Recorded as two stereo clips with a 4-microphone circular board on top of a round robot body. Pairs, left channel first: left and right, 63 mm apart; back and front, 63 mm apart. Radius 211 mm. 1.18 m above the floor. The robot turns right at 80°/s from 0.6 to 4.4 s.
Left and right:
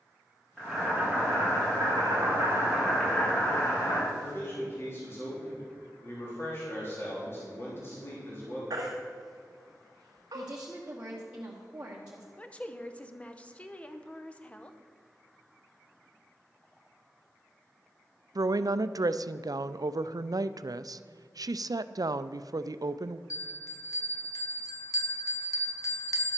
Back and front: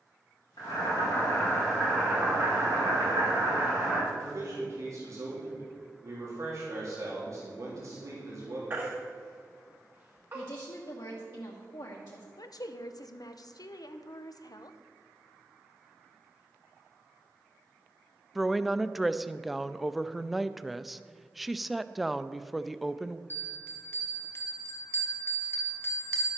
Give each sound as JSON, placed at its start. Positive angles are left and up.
{"t": 0.6, "sound": "boiling", "azimuth_deg": 165, "distance_m": 4.5}
{"t": 4.1, "sound": "a man speaking", "azimuth_deg": 10, "distance_m": 3.5}
{"t": 8.7, "sound": "a baby crying", "azimuth_deg": -60, "distance_m": 0.7}
{"t": 10.3, "sound": "a woman speaking", "azimuth_deg": -165, "distance_m": 1.2}
{"t": 12.4, "sound": "a woman speaking", "azimuth_deg": 160, "distance_m": 0.7}
{"t": 18.4, "sound": "a woman speaking", "azimuth_deg": -90, "distance_m": 0.5}
{"t": 23.3, "sound": "a bell", "azimuth_deg": 125, "distance_m": 1.3}